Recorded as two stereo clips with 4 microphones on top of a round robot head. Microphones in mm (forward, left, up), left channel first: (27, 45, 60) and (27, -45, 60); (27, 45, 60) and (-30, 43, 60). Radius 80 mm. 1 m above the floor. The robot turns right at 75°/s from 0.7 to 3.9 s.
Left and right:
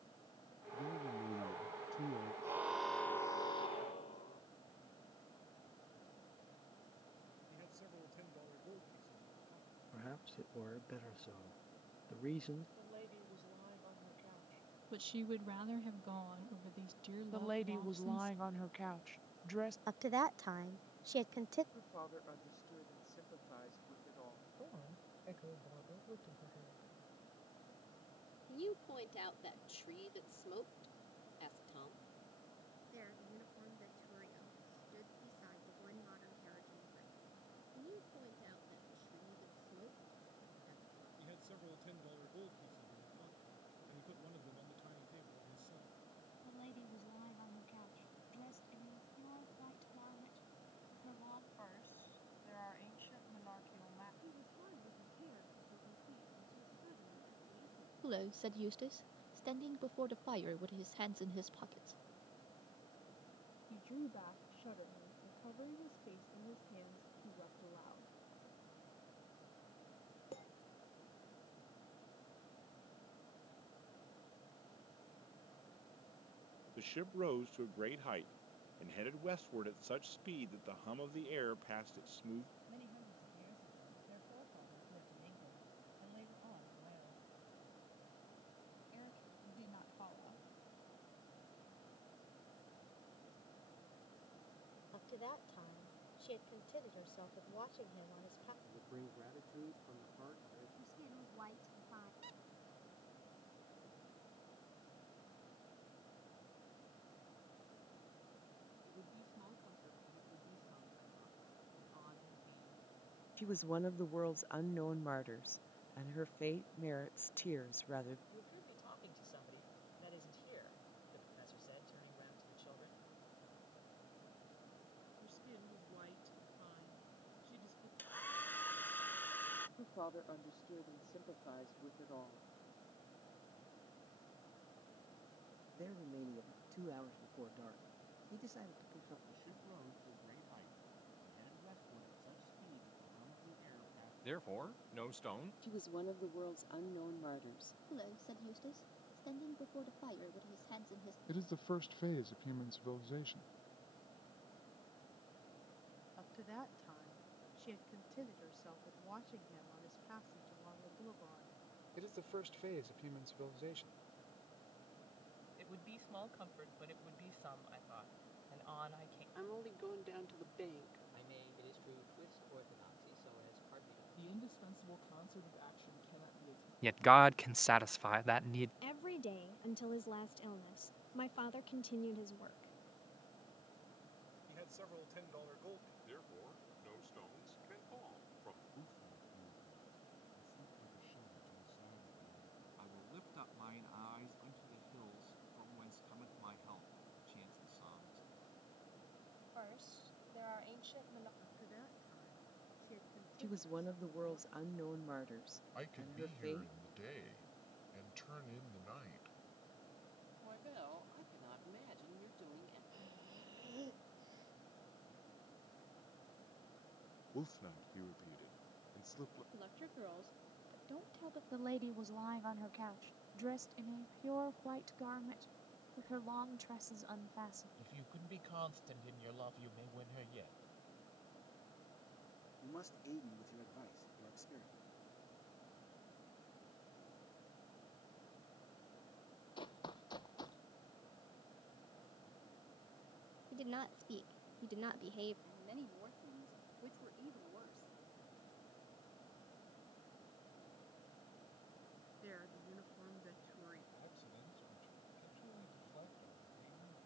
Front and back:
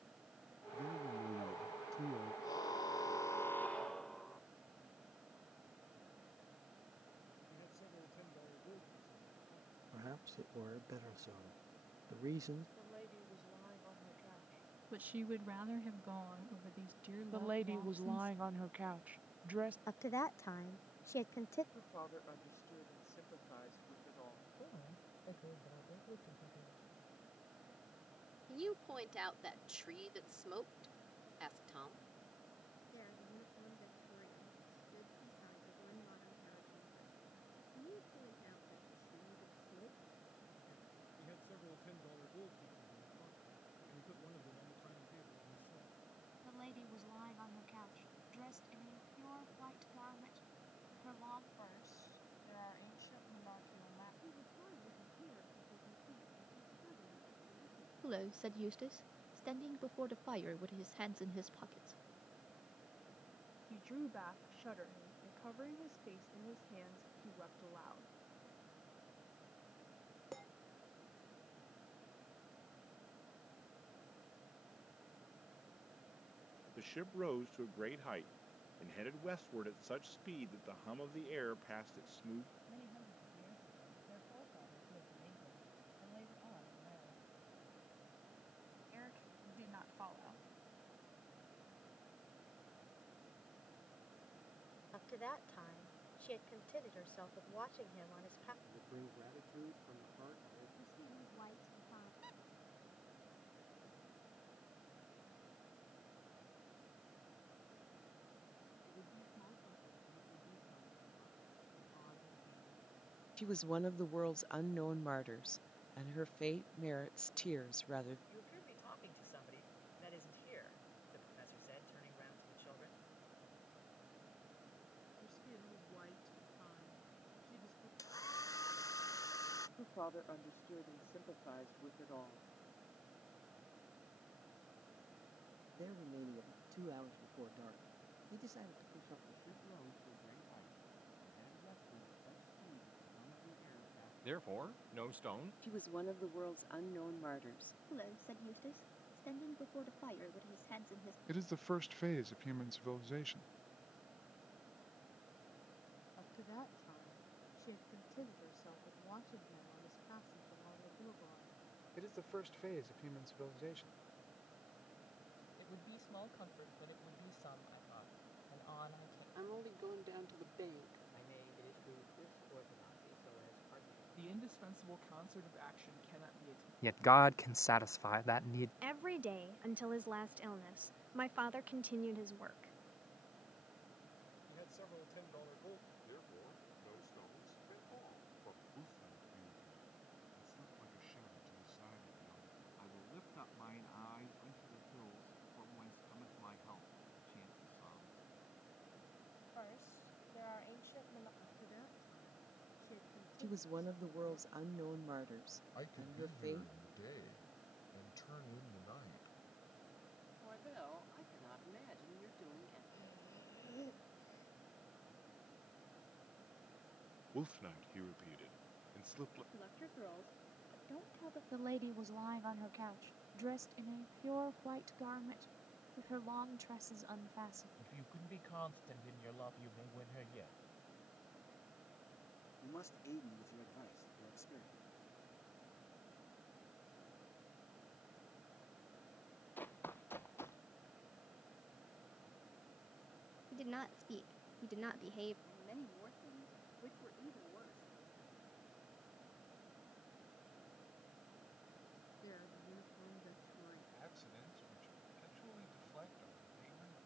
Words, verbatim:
You're an idiot. T X. Perhaps it were better so. The reason... The lady was lying on her couch. But she would rather have gone over these dear The lady was lying on her couch, dressed... Up to that time, she had continued... Her father understood and sympathized with it all. Oh, echoed Barbara, lifting her head. Can you point out that tree that smoked? Asked Tom. There, the uniformed Victorian stood beside the one modern hurricane. Can you point out that tree that smoked? He had several ten dollar gold pieces in his pocket, and he put one of them on the tiny table in his cell. The lady was lying on her couch, dressed in a pure white garment. Her long purse. There are ancient monarchical maps. He was trying with his hair, as you can see. Hello, said Eustace, standing before the fire with his hands in his pockets. He drew back, shuddering, and covering his face in his hands, he wept aloud. The ship rose to a great height and headed westward at such speed that the hum of the air passed it smooth. Many hundreds of years ago, their forefathers lived in England, and later on in Wales. Eric did not follow. Up to that time, she had contented herself with watching him on his path. Will bring gratitude from the heart of every... His skin was white and fine. She was one of the world's unknown martyrs, and her fate merits tears rather. You appear to be talking to somebody that isn't here, the professor said, turning round to the children. Her skin was white and fine. She just... Her father understood and sympathized with it all. There remaining about two hours before dark, he decided to push off. The ship rose to a great height and headed westward at such speed that the hum of the air passed. Therefore, no stone. She was one of the world's unknown martyrs. Hello, said Eustace, standing before the fire with his hands in his... It is the first phase of human civilization. Up to that time, she had contented herself with watching him on his passage along the boulevard. It is the first phase of human civilization. It would be small comfort, but it would be some, I thought. And on I came. I'm only going down to the bank. I may, it is true, twist orthodoxy so as hardly... The indispensable concert of action cannot be attained. Yet God can satisfy that need. Every day, until his last illness, my father continued his work. He had several ten dollar gold. Therefore, no stones can fall from... Usna appeared to me, and slipped like a shadow to the side of the young. I will lift up mine eyes unto the hills, from whence cometh my help, chants the Psalms. First, there are ancient... Up to that time, she had continued... She was one of the world's unknown martyrs. I could be here in the day, and turn in the night. Why, Bill, I cannot imagine you're doing it. Wolfnight, he repeated, and slipped like... Electric girls, don't tell that the lady was lying on her couch, dressed in a pure white garment, with her long tresses unfastened. If you can be constant in your love, you may win her yet. You must aid me with your advice, your experience. He did not speak. He did not behave. Many more things, which were even worse. There, the uniformed Victorian. Accidents which continually deflect our behavior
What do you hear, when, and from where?
0.7 s a man speaking: 125° left; by 2.3 s 115° right
2.4 s a car horn: 30° right; by 4.4 s 80° left
7.5 s a man speaking: 40° right
9.9 s a man speaking: 170° left
12.8 s a woman speaking: 95° right
14.9 s a woman speaking: 115° right
17.3 s a woman speaking: 175° left
19.9 s a woman speaking: 40° right
21.7 s a woman speaking: 35° left
24.6 s a woman speaking: 15° right
28.5 s a woman speaking: 105° left
32.9 s a woman speaking: 35° right
37.8 s a woman speaking: 45° right
41.2 s a man speaking: 65° right
46.5 s a woman speaking: 100° left
51.6 s a woman speaking: 20° left
54.2 s a woman speaking: 85° right
58.0 s a woman speaking: 105° right
63.7 s a woman speaking: 100° left
70.3 s a clink: 85° left
76.8 s a man speaking: 90° right
82.7 s a woman speaking: 90° right
88.9 s a woman speaking: 125° left
94.9 s a woman speaking: 65° left
98.6 s a man speaking: 150° right
100.8 s a woman speaking: 35° right
102.2 s a squeak: 105° right
108.8 s a woman speaking: 45° right
113.4 s a woman speaking: 55° left
118.3 s a man speaking: 50° left
125.2 s a woman speaking: 85° right
128.0 s a hair dryer: 20° left
129.8 s a woman speaking: 45° left
135.7 s a man speaking: 150° right
139.3 s a man speaking: 50° right
144.2 s a man speaking: 170° left
145.6 s a woman speaking: 65° left
147.9 s a woman speaking: 50° left
151.3 s a man speaking: 90° left
156.2 s a woman speaking: straight ahead
161.9 s a man speaking: 85° right
165.6 s a woman speaking: 20° right
169.3 s a woman speaking: 175° right
171.1 s a man speaking: 60° right
174.2 s a man speaking: 110° left
176.8 s a man speaking: 5° left
178.8 s a woman speaking: 115° left
184.5 s a man speaking: 35° right
186.1 s a man speaking: 5° left
188.7 s a man speaking: 100° left
192.8 s a man speaking: 65° right
199.6 s a woman speaking: 50° right
201.4 s a woman speaking: 30° left
203.4 s a woman speaking: 175° right
205.8 s a man speaking: 5° left
210.4 s a woman speaking: 95° right
212.9 s breathing: 45° right
217.3 s a man speaking: 115° left
219.5 s a woman speaking: 60° right
221.5 s a woman speaking: 145° right
227.8 s a woman speaking: 70° right
232.6 s a man speaking: 35° left
239.6 s running footsteps: 55° left; by 240.6 s 45° left
243.5 s a woman speaking: 95° right
245.4 s a woman speaking: 70° right
252.2 s a woman speaking: 20° right
253.9 s a man speaking: 90° left